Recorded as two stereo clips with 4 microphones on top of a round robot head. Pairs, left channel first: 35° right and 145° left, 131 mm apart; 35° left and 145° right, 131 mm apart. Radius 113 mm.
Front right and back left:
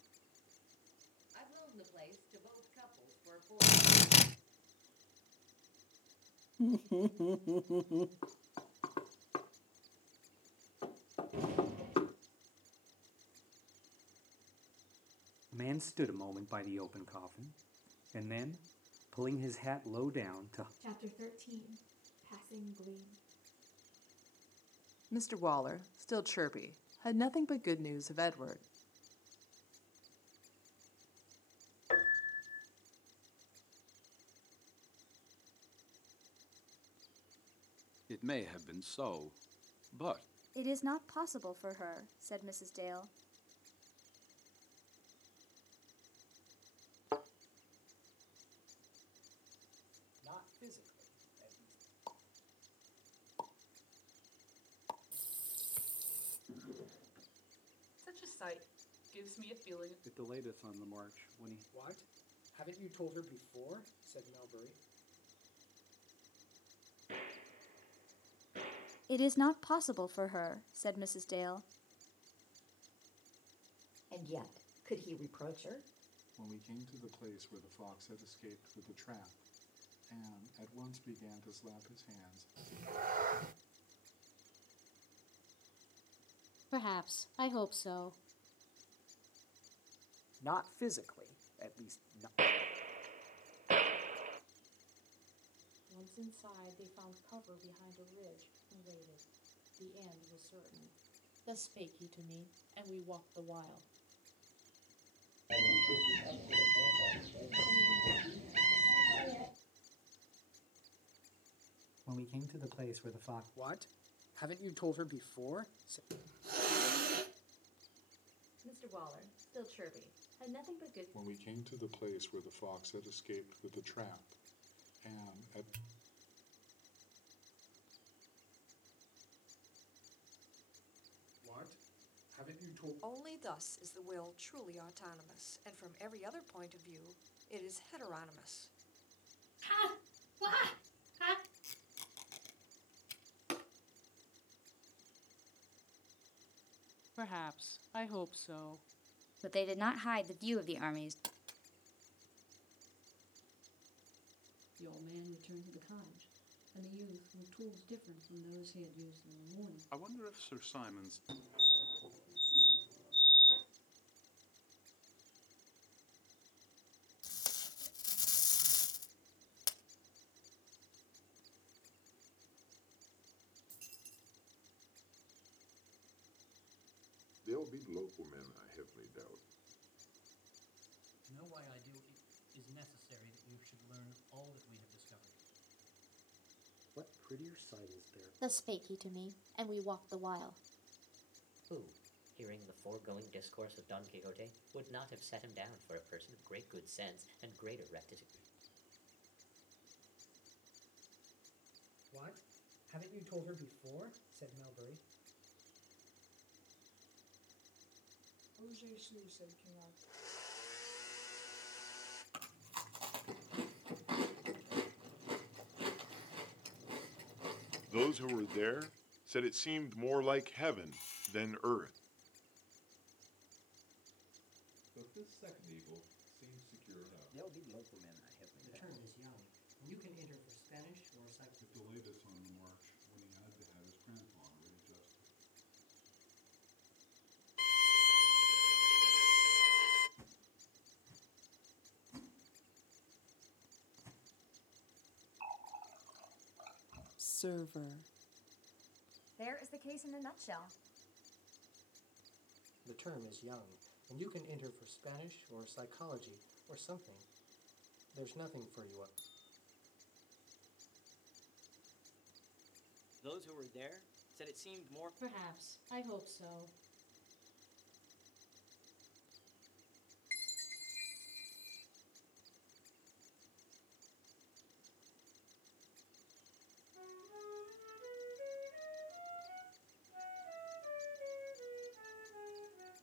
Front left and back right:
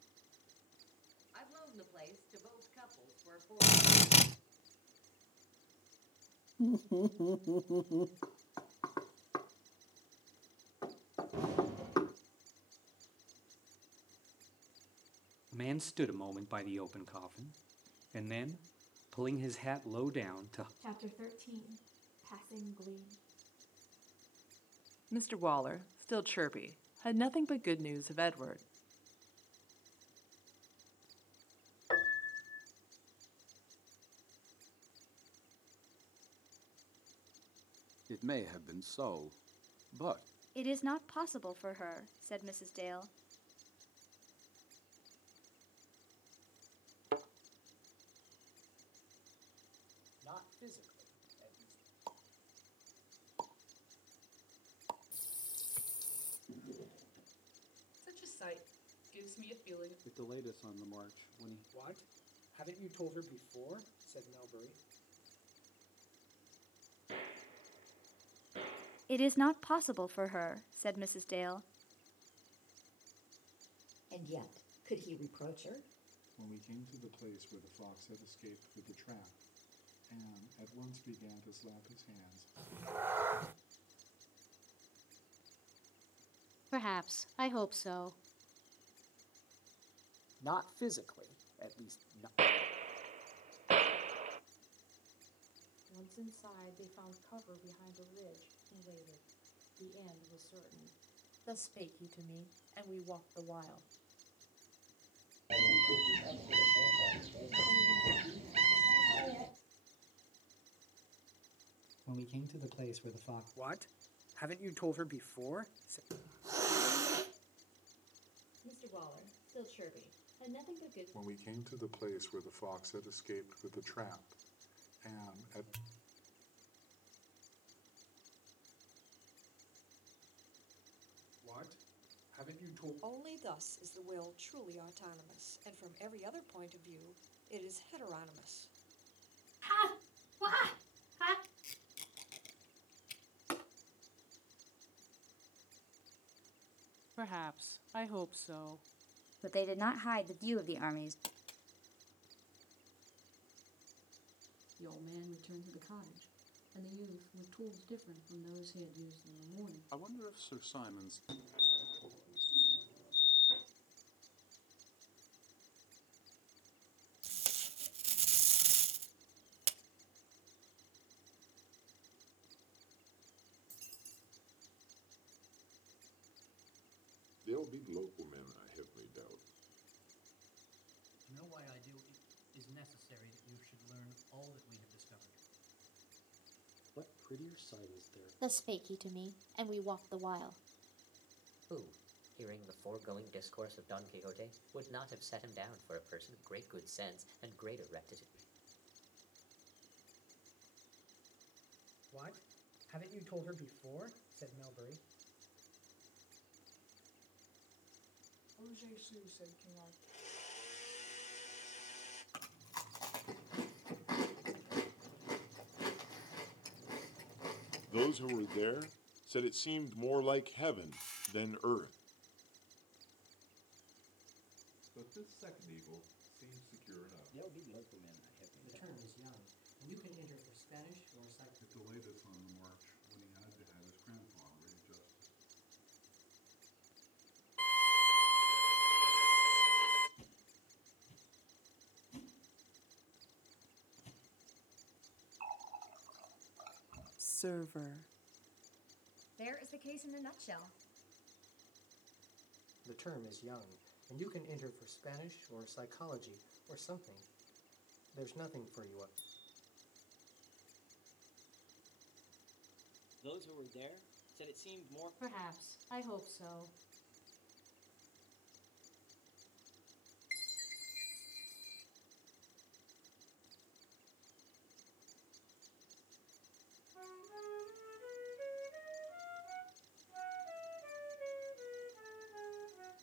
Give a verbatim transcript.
I've loaned the place to both couples for a full The man stood a moment by the open coffin, and then, pulling his hat low down to... Chapter thirteen, Passing Gleam. Mister Waller, still chirpy, had nothing but good news of Edward. It may have been so, but... It is not possible for her, said Missus Dale. Not physically. Such a sight gives me a feeling... It delayed us on the march when he... What? Haven't you told her before? Said Melbury. It is not possible for her, said Missus Dale. And yet, could he reproach her? When we came to the place where the fox had escaped through the trap, Anne at once began to slap his hands. Perhaps. I hope so. Not physically, at least not. Once inside, they found cover behind a ridge and waited. The end was certain. Thus spake he to me, and we walked the while. When we came to the place where the fox... What? Haven't you told her before? So... Mister Waller, still chirpy, had nothing but good... When we came to the place where the fox had escaped with the trap, Anne at... What? Haven't you told... Only thus is the will truly autonomous, and from every other point of view, it is heteronymous. Ha! What? Ha! Perhaps. I hope so. But they did not hide the view of the armies. The old man returned to the cottage, and the youth with tools different from those he had used in the morning. I wonder if Sir Simon's... They'll be local men, I heavily doubt. To know why I do, it is necessary that you should learn all that we have discovered. What prettier sight is there? Thus spake he to me, and we walked the while. Who, hearing the foregoing discourse of Don Quixote, would not have set him down for a person of great good sense and greater rectitude? What? Haven't you told her before? Said Melbury. Oh, Jésus, said King Arthur. Those who were there said it seemed more like heaven than earth. But this second evil seems secure enough. They'll be local men, I have The term is young, and you can enter for Spanish or Cyprus. It delayed us on the march when he had to have his grandfather readjusted. Server. There is the case in a nutshell. The term is young, and you can enter for Spanish or psychology or something. There's nothing for you up. Those who were there said it seemed more... Perhaps. I hope so.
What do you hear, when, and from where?
1.3 s a woman speaking: 130° left, 8 m
3.6 s a drill: straight ahead, 2.5 m
6.6 s laughter: 50° left, 1.1 m
8.2 s knocking: 15° right, 1.3 m
11.3 s an explosion: 150° left, 10 m
15.5 s a man speaking: 135° left, 1.3 m
20.8 s a woman speaking: 135° left, 5 m
25.1 s a woman speaking: 20° right, 0.9 m
31.9 s a piano: 15° right, 3 m
38.1 s a man speaking: 135° right, 0.8 m
40.5 s a woman speaking: 110° left, 1.0 m
47.1 s a thud: 145° right, 0.6 m
50.2 s a man speaking: 165° left, 3 m
52.1 s a pop: 90° right, 0.9 m
55.1 s a running tap: 90° left, 1.4 m
56.5 s a drawer: 65° left, 3 m
58.0 s a woman speaking: 45° left, 4.5 m
60.0 s a man speaking: 70° left, 1.1 m
61.7 s a man speaking: straight ahead, 2.5 m
67.1 s a gunshot: 170° left, 7 m
69.1 s a woman speaking: 35° right, 0.8 m
74.1 s a woman speaking: 45° left, 1.9 m
76.4 s a man speaking: 55° left, 4.5 m
82.6 s a cat meowing: 140° left, 0.7 m
86.7 s a woman speaking: 45° right, 0.8 m
90.4 s a man speaking: 10° left, 1.2 m
92.4 s a gunshot: 175° left, 0.7 m
95.9 s a woman speaking: 95° left, 3 m
101.5 s a woman speaking: 105° left, 3 m
105.5 s a scream: 175° left, 5.5 m
112.1 s a man speaking: 70° left, 3 m
113.6 s a man speaking: 25° right, 0.9 m
116.1 s a hiss: 145° left, 1.5 m
118.6 s a woman speaking: 65° left, 2.5 m
121.1 s a man speaking: 30° right, 2 m
125.7 s a pop: 125° left, 0.7 m
131.4 s a man speaking: 155° left, 5 m
133.0 s a woman speaking: 125° right, 1.5 m
139.6 s a scream: 145° left, 6.5 m
141.4 s tape being pulled: 35° left, 1.9 m
143.5 s tapping: 110° left, 4 m
147.2 s a woman speaking: 95° right, 0.9 m
149.4 s a woman speaking: 55° left, 1.2 m
151.2 s crumpling: 85° left, 1.3 m
154.8 s a woman speaking: 155° left, 5 m
159.9 s a man speaking: 40° left, 1.5 m
161.3 s a fire alarm: 95° left, 5 m
167.2 s tape being pulled: 100° right, 0.7 m
173.7 s a dropped coin: 145° left, 8 m
177.4 s a man speaking: 165° right, 1.9 m
181.2 s a man speaking: 95° left, 6.5 m
187.0 s a man speaking: 80° left, 1.6 m
188.4 s a woman speaking: 175° right, 1.4 m
191.7 s a man speaking: 155° left, 2.5 m
198.3 s whispering: 35° left, 3 m
202.1 s a man speaking: 115° left, 2.5 m
208.6 s a woman speaking: 110° left, 5 m
210.0 s a blender: 25° left, 2.5 m
212.3 s chewing: 95° left, 3.5 m
217.9 s a man speaking: 65° left, 1.1 m
220.9 s a camera shutter: 50° right, 2 m
224.9 s a man speaking: 120° left, 8 m
227.3 s a man speaking: 65° left, 3.5 m
228.6 s a man speaking: 165° left, 9 m
231.6 s a man speaking: 105° left, 7.5 m
237.6 s a violin: 40° right, 0.8 m
240.2 s a whoosh: 75° left, 2 m
245.4 s a running tap: straight behind, 3 m
247.2 s a woman speaking: 30° right, 0.9 m
249.4 s a woman speaking: 35° left, 3 m
252.8 s a man speaking: 95° left, 3 m
259.2 s a bell: 30° left, 3.5 m
263.2 s a man speaking: 55° left, 1.7 m
265.2 s a woman speaking: 115° left, 5.5 m
270.3 s a chime: 35° left, 1.7 m
276.9 s a flute: 130° left, 7 m